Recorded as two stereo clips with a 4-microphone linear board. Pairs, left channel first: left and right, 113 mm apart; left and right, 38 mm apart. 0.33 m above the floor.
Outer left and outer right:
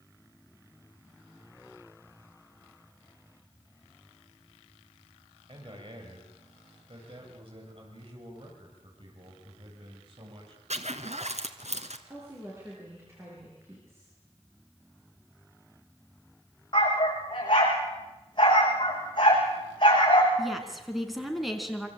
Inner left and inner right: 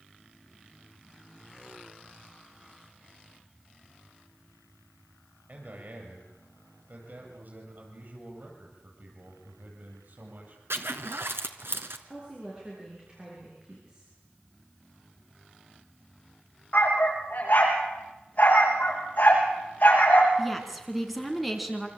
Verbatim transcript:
And I added that that was an unusual record for people who had been so much. Elsie left her game to try to make peace. Yes, for the examination of our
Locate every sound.
5.5 s a man speaking: 55° right (ahead or behind), 8.5 m; by 10.6 s 60° right (ahead or behind), 11.5 m
10.7 s a zipper: 80° right, 1.9 m
12.1 s a woman speaking: 25° right (ahead or behind), 7 m
16.7 s a dog barking: 40° left (ahead or behind), 8.5 m
20.4 s a woman speaking: centre (ahead or behind), 3.5 m